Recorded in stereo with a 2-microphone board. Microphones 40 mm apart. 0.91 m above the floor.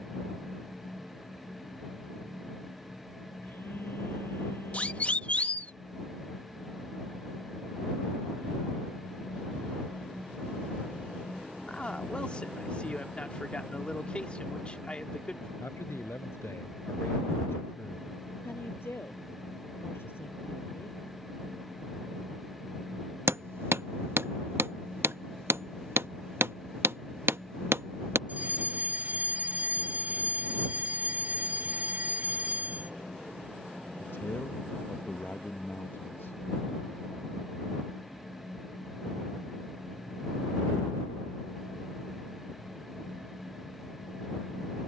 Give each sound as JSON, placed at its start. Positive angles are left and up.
{"t": 3.4, "sound": "a phone buzzing", "side_deg": 75}
{"t": 4.7, "sound": "a siren", "side_deg": 35}
{"t": 11.7, "sound": "a man speaking", "side_deg": 30}
{"t": 15.6, "sound": "a man speaking", "side_deg": 85}
{"t": 18.4, "sound": "a woman speaking", "side_deg": 70}
{"t": 23.3, "sound": "hammering", "side_deg": -80}
{"t": 28.3, "sound": "a fire alarm", "side_deg": -45}
{"t": 34.0, "sound": "a man speaking", "side_deg": 60}